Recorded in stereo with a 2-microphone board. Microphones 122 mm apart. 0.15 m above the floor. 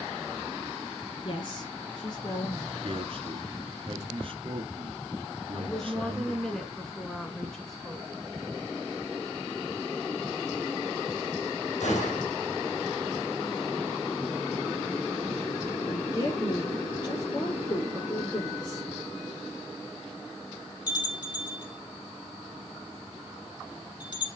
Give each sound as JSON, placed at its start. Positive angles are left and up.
{"t": 1.2, "sound": "a woman speaking", "side_deg": 35, "distance_m": 3.5}
{"t": 2.8, "sound": "a man speaking", "side_deg": -50, "distance_m": 1.7}
{"t": 5.6, "sound": "a woman speaking", "side_deg": 5, "distance_m": 1.9}
{"t": 11.8, "sound": "a gunshot", "side_deg": 75, "distance_m": 3.5}
{"t": 15.9, "sound": "a woman speaking", "side_deg": 30, "distance_m": 4.5}
{"t": 20.9, "sound": "a bell", "side_deg": 35, "distance_m": 4.5}